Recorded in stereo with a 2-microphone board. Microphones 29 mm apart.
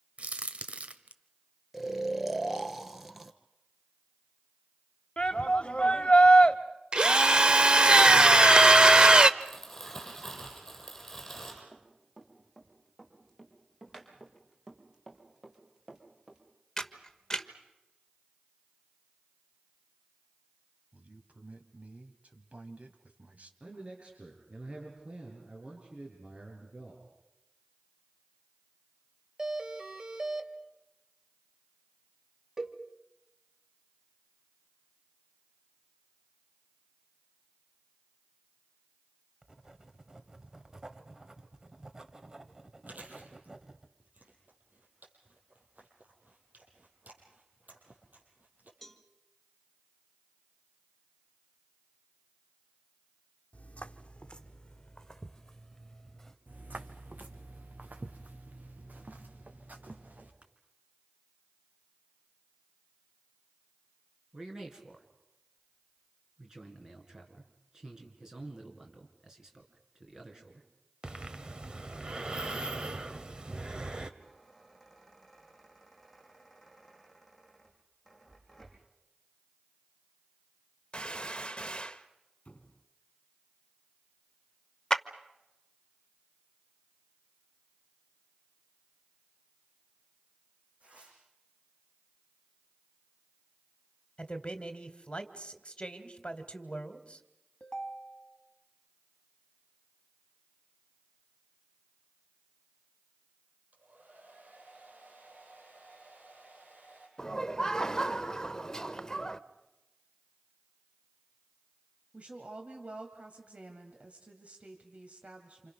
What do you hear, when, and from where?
0.2 s a crack: 50° right (ahead or behind), 1.1 m
1.7 s snoring: 5° right (ahead or behind), 1.1 m
5.2 s a shout: 40° left (ahead or behind), 1.5 m
6.9 s a drill: 35° right (ahead or behind), 0.8 m
9.4 s crumpling: 5° left (ahead or behind), 8 m
11.7 s running footsteps: centre (ahead or behind), 7 m; by 16.4 s 25° right (ahead or behind), 5 m
16.8 s a camera shutter: 15° left (ahead or behind), 1.4 m
20.9 s a man speaking: 60° right (ahead or behind), 2.5 m
23.6 s a man speaking: 45° right (ahead or behind), 5.5 m
29.4 s a doorbell: 25° right (ahead or behind), 2 m
32.6 s a cowbell: 10° right (ahead or behind), 1.7 m
39.4 s writing: 25° right (ahead or behind), 1.7 m
42.9 s chewing: 85° right, 5.5 m
48.8 s a cowbell: 5° left (ahead or behind), 1.5 m
53.5 s footsteps: 60° left (ahead or behind), 1.1 m; by 56.4 s 15° left (ahead or behind), 2.5 m
56.5 s footsteps: 75° right (ahead or behind), 1.5 m; by 60.3 s 85° right, 4 m
60.4 s crushing: 45° right (ahead or behind), 2.5 m
64.3 s a man speaking: 25° right (ahead or behind), 4.5 m
71.0 s breathing: 35° right (ahead or behind), 1.3 m
74.2 s a squeak: 5° right (ahead or behind), 5 m
80.9 s a gunshot: 35° left (ahead or behind), 1.0 m
82.5 s a squeak: 50° left (ahead or behind), 2.0 m
84.9 s a clap: 25° left (ahead or behind), 0.9 m
90.8 s tearing paper: 50° right (ahead or behind), 6.5 m
94.2 s a man speaking: 35° left (ahead or behind), 1.9 m
97.6 s a ringtone: 25° left (ahead or behind), 1.7 m
103.7 s a hair dryer: 75° right (ahead or behind), 8.5 m
107.2 s laughter: 25° left (ahead or behind), 0.9 m
112.1 s a woman speaking: 50° right (ahead or behind), 2 m